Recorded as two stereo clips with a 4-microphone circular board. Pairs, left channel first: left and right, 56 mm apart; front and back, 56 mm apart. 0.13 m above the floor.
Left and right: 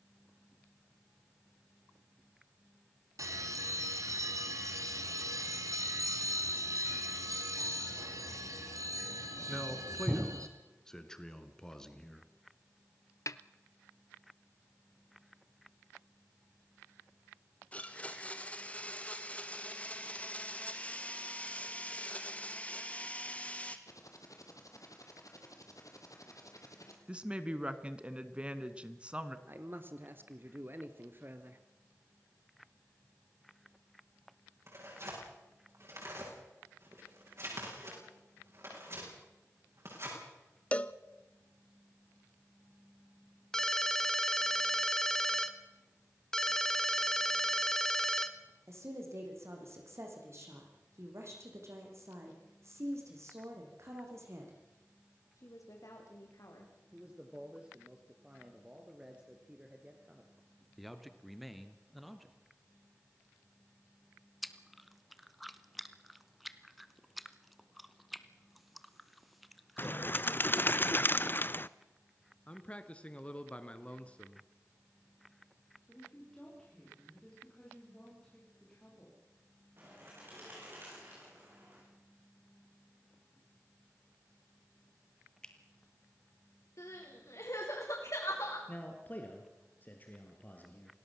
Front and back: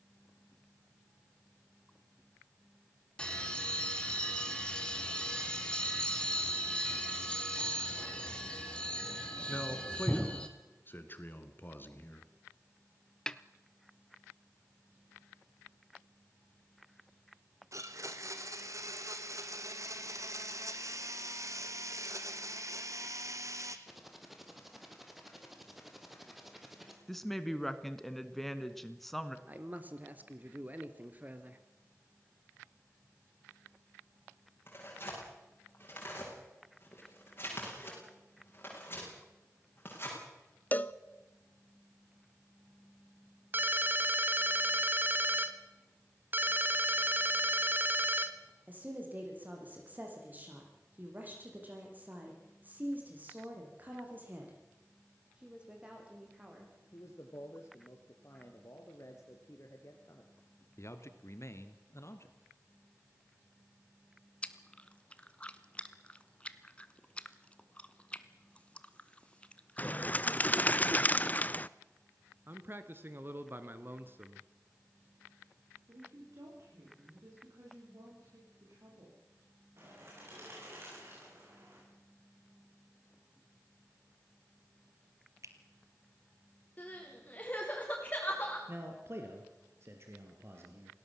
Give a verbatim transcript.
Now, Plato, said Tryon, pausing here. This may be reckoned an advantage in some... I mustn't ask him to do anything further. As soon as David saw the success of his shot, he rushed to the giant's side, seized his sword, and cut off his head. He was without any power. He was the boldest and most defiant of all the Reds that Peter had yet come across. The object remained an object. I'm practicing a little by my lonesome. But if you don't hate him, it is because you won't take the trouble. Now, Plato, said Tryon, pausing here.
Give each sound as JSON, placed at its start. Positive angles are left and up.
{"t": 3.2, "sound": "a bell", "azimuth_deg": -70, "distance_m": 2.5}
{"t": 9.5, "sound": "a man speaking", "azimuth_deg": 15, "distance_m": 1.9}
{"t": 13.3, "sound": "a snare drum", "azimuth_deg": 75, "distance_m": 0.7}
{"t": 17.7, "sound": "a blender", "azimuth_deg": 155, "distance_m": 1.6}
{"t": 23.9, "sound": "typing on a keyboard", "azimuth_deg": 95, "distance_m": 3.0}
{"t": 27.1, "sound": "a woman speaking", "azimuth_deg": -80, "distance_m": 1.2}
{"t": 29.5, "sound": "a man speaking", "azimuth_deg": -125, "distance_m": 1.8}
{"t": 34.7, "sound": "tearing paper", "azimuth_deg": -50, "distance_m": 9.0}
{"t": 40.7, "sound": "a cowbell", "azimuth_deg": 40, "distance_m": 0.6}
{"t": 43.5, "sound": "a ringtone", "azimuth_deg": 165, "distance_m": 1.2}
{"t": 48.7, "sound": "a woman speaking", "azimuth_deg": -120, "distance_m": 6.5}
{"t": 55.4, "sound": "a woman speaking", "azimuth_deg": 110, "distance_m": 6.0}
{"t": 56.9, "sound": "a man speaking", "azimuth_deg": -20, "distance_m": 2.5}
{"t": 60.8, "sound": "a man speaking", "azimuth_deg": 0, "distance_m": 1.9}
{"t": 64.4, "sound": "chewing", "azimuth_deg": -5, "distance_m": 1.1}
{"t": 69.8, "sound": "a bird", "azimuth_deg": 50, "distance_m": 0.5}
{"t": 72.5, "sound": "a man speaking", "azimuth_deg": 150, "distance_m": 1.6}
{"t": 75.9, "sound": "a woman speaking", "azimuth_deg": 170, "distance_m": 8.0}
{"t": 79.8, "sound": "a bird", "azimuth_deg": -135, "distance_m": 9.0}
{"t": 85.4, "sound": "a finger snap", "azimuth_deg": 165, "distance_m": 2.5}
{"t": 86.8, "sound": "crying", "azimuth_deg": 65, "distance_m": 5.5}
{"t": 88.7, "sound": "a man speaking", "azimuth_deg": 145, "distance_m": 3.0}